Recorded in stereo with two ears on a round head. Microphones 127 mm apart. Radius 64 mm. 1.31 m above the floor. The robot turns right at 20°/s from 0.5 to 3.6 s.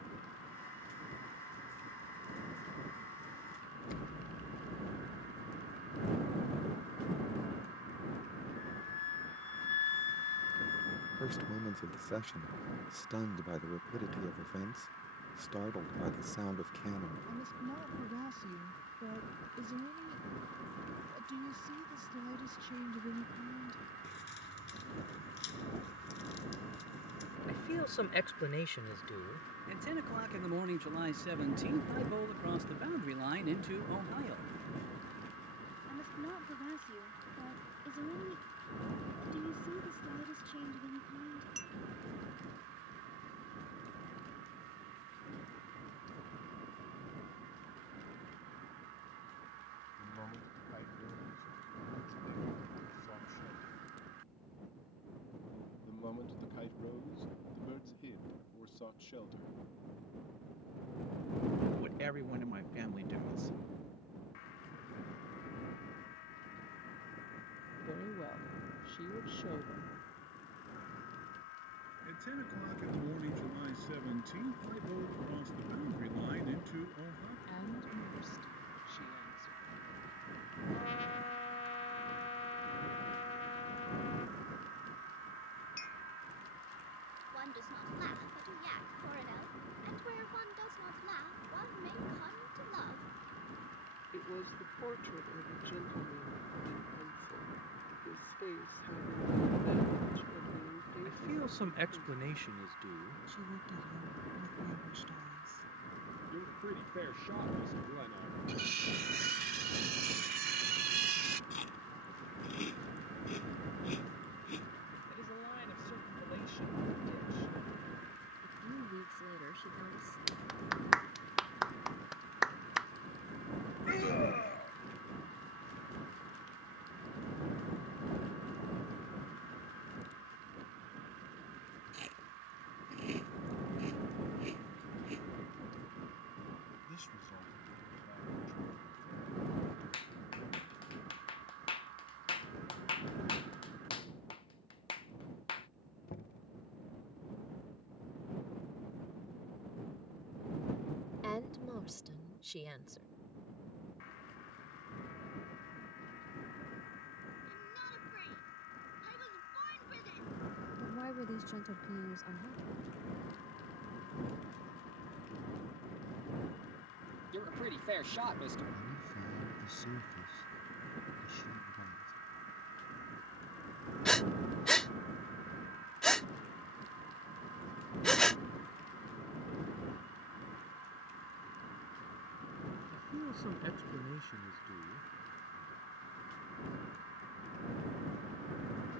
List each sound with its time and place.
3.9 s an explosion: 65° left (ahead or behind)
8.6 s a flute: 45° left (ahead or behind)
11.2 s a man speaking: centre (ahead or behind)
17.3 s a woman speaking: 30° right (ahead or behind)
24.0 s keys jangling: 85° left
27.5 s a man speaking: 80° left
29.7 s a man speaking: 65° right (ahead or behind)
35.9 s a woman speaking: 10° right (ahead or behind)
41.6 s a clink: centre (ahead or behind)
50.0 s a man speaking: 20° left (ahead or behind)
55.9 s a man speaking: 40° left (ahead or behind)
61.8 s a woman speaking: 70° right (ahead or behind)
67.8 s a woman speaking: 30° left (ahead or behind)
72.0 s a man speaking: 75° right (ahead or behind)
77.5 s a woman speaking: 85° left
80.7 s a trumpet: 45° left (ahead or behind)
85.8 s a clink: 75° left (ahead or behind)
87.3 s a woman speaking: 75° right (ahead or behind)
94.1 s a woman speaking: 15° left (ahead or behind)
101.0 s a man speaking: 65° right (ahead or behind)
103.3 s a woman speaking: 40° right (ahead or behind)
106.3 s a man speaking: 70° right (ahead or behind)
108.5 s cutlery clinking: 75° right (ahead or behind)
111.5 s chewing: 60° left (ahead or behind)
115.1 s a woman speaking: 60° left (ahead or behind)
118.4 s a woman speaking: 85° right
120.3 s a clap: 5° right (ahead or behind)
123.9 s a scream: 70° left (ahead or behind)
131.9 s chewing: 50° right (ahead or behind)
136.9 s a man speaking: 60° left (ahead or behind)
139.9 s a clap: 35° left (ahead or behind)
146.1 s knocking: 70° left (ahead or behind)
151.2 s a woman speaking: centre (ahead or behind)
157.5 s a shout: 80° left
160.8 s a woman speaking: 20° left (ahead or behind)
167.3 s a man speaking: 40° right (ahead or behind)
168.7 s a man speaking: 85° left
174.1 s breathing: 5° left (ahead or behind)
182.9 s a man speaking: 25° right (ahead or behind)